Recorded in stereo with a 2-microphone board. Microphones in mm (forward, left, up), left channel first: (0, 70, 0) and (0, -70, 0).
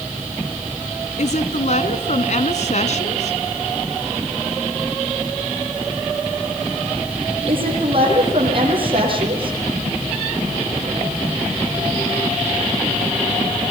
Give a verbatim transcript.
Is it the letter from Emma Sessions? Is it the letter from Emma Sessions?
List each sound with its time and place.
1.2 s a woman speaking: 55° left (ahead or behind), 1.6 m
7.5 s a woman speaking: 40° right (ahead or behind), 9.5 m